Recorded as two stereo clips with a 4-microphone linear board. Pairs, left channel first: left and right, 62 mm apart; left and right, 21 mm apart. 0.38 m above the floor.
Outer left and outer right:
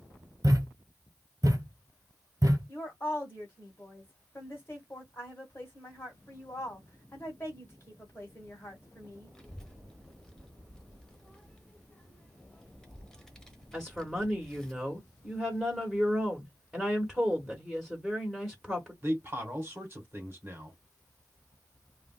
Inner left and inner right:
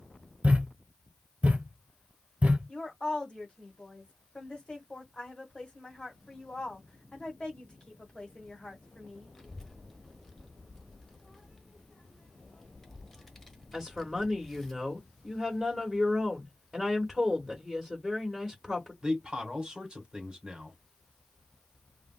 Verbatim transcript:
You are all dear to me, boys. From this day forth I have a place in my heart for you all, and I beg you to keep a place in your hearts for me. As for money, you know, you have none of your own, and I am told that he has a very nice property. They pot all sorts of things now.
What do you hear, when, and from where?
0.4 s a thud: 65° right (ahead or behind), 1.2 m
2.7 s a woman speaking: 35° left (ahead or behind), 1.4 m
9.3 s a child speaking: 10° left (ahead or behind), 1.1 m
13.7 s a woman speaking: centre (ahead or behind), 1.6 m
19.0 s a man speaking: 35° right (ahead or behind), 1.8 m